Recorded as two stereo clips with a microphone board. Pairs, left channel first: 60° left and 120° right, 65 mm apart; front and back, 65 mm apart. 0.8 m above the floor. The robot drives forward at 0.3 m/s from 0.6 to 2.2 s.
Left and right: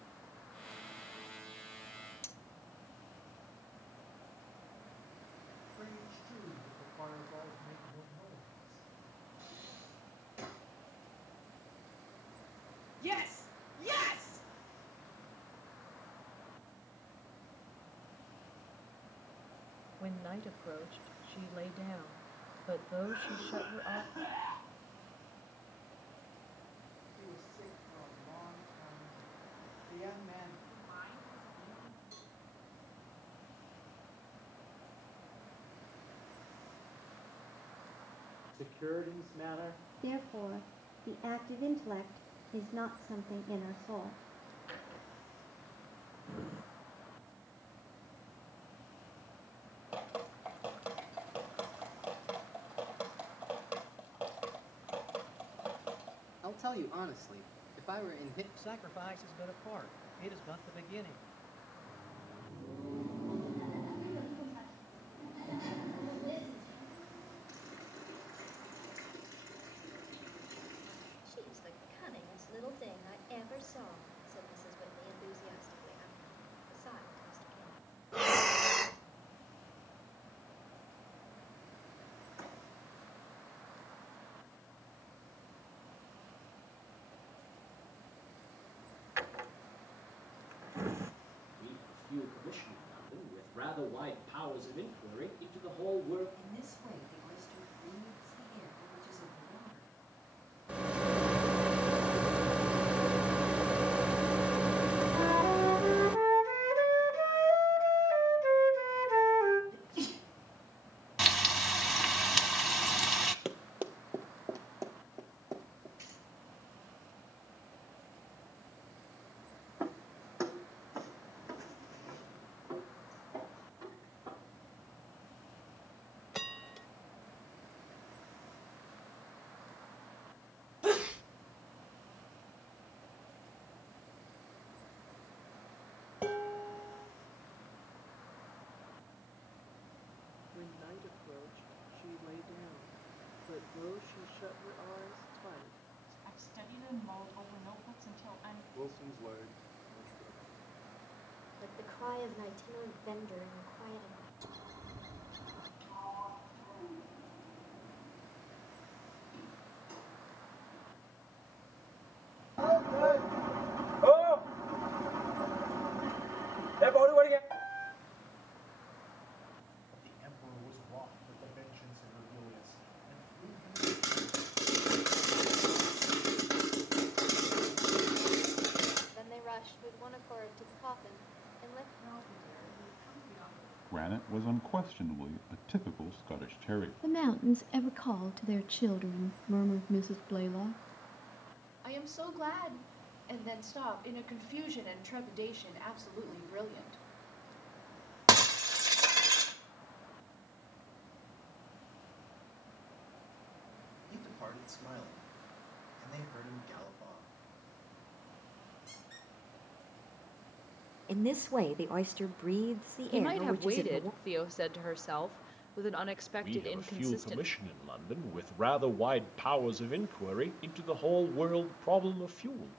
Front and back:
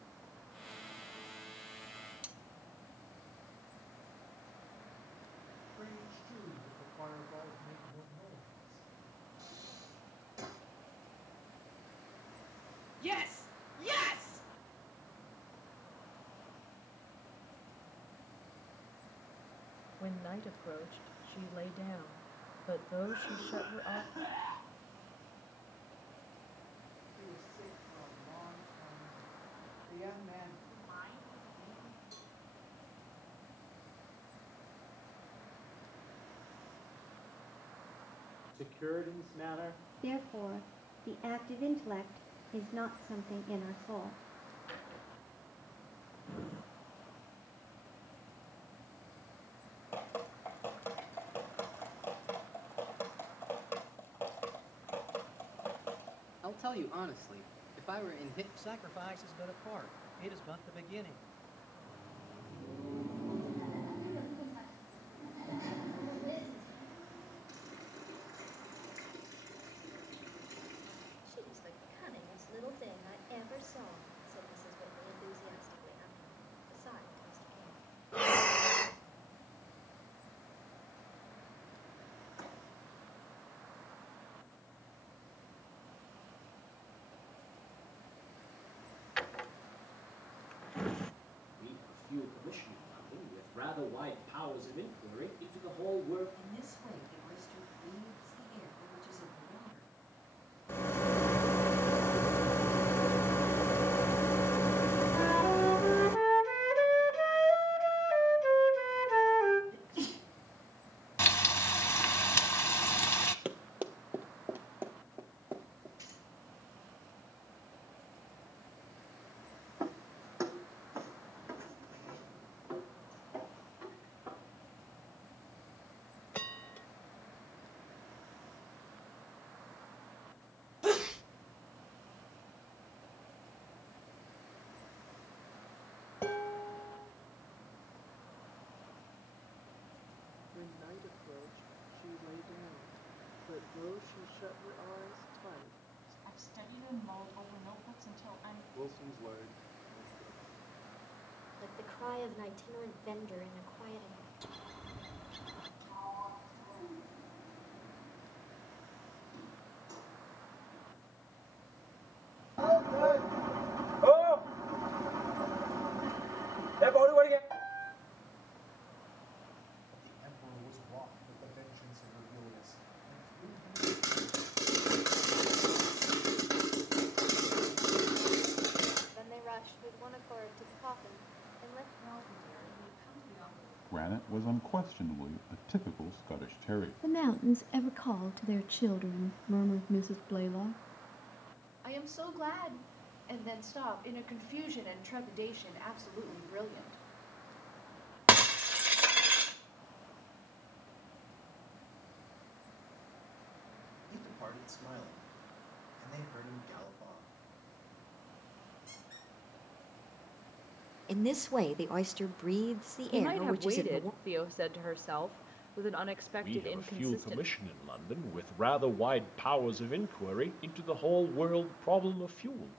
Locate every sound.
2.2 s cutlery clinking: 110° left, 0.5 m
5.8 s a man speaking: 130° right, 3.5 m
9.4 s breathing: 175° right, 3 m
13.0 s a shout: 110° right, 1.6 m
20.0 s a woman speaking: 55° right, 0.8 m
23.0 s a cough: 160° right, 4 m
27.2 s a woman speaking: 125° right, 4 m
30.7 s a woman speaking: 120° right, 5.5 m
32.1 s a cowbell: 150° right, 7.5 m
38.5 s a man speaking: 115° right, 1.9 m
40.0 s a woman speaking: 115° right, 1.4 m
44.7 s a drawer: 70° right, 5.5 m
49.9 s dripping: 55° right, 3 m
56.4 s a man speaking: 120° right, 1.7 m
58.5 s a man speaking: 100° left, 0.9 m
61.7 s laughter: 145° right, 5.5 m
67.5 s a running tap: 150° right, 7 m
71.2 s a woman speaking: 145° left, 1.6 m
78.1 s breathing: 25° right, 0.7 m
82.4 s a thud: 160° right, 8.5 m
89.2 s a drawer: 80° right, 0.6 m
91.6 s a man speaking: 125° right, 7.5 m
96.4 s a woman speaking: 90° right, 8 m
100.7 s a rattle: 50° right, 0.5 m
105.2 s a flute: 95° right, 1.6 m
109.7 s a sneeze: 120° right, 6 m
111.2 s frying: 35° right, 0.8 m
113.5 s running footsteps: 165° left, 0.8 m; by 115.9 s 120° right, 2.5 m
116.0 s keys jangling: 155° right, 8 m
119.8 s footsteps: 165° right, 1.4 m; by 124.4 s 115° right, 3 m
126.3 s a bell: 35° right, 0.6 m
130.8 s a sneeze: 125° right, 0.7 m
136.2 s dishes clattering: 60° right, 3 m
140.5 s a woman speaking: 165° right, 1.7 m
146.2 s a woman speaking: 170° right, 4 m
148.7 s a man speaking: 160° right, 1.9 m
151.6 s a woman speaking: 90° right, 2.5 m
154.4 s a bird: 95° right, 0.6 m
155.8 s a sliding door: 175° right, 3.5 m
162.6 s a shout: 155° right, 1.0 m
167.5 s a piano: 160° right, 5 m
169.9 s a man speaking: straight behind, 3 m
173.8 s a pop: 150° right, 2.5 m
179.1 s a woman speaking: 130° left, 1.5 m
182.0 s a woman speaking: 85° right, 5 m
183.9 s a man speaking: 35° right, 0.6 m
187.0 s a woman speaking: 10° left, 0.6 m
191.8 s a woman speaking: 135° right, 2.5 m
198.3 s breaking glass: 115° right, 1.2 m
204.1 s a man speaking: 140° right, 4 m
208.9 s a squeak: 125° right, 7.5 m
211.1 s a woman speaking: 95° right, 0.7 m
213.1 s a woman speaking: 140° left, 0.7 m
216.4 s a man speaking: 55° right, 0.7 m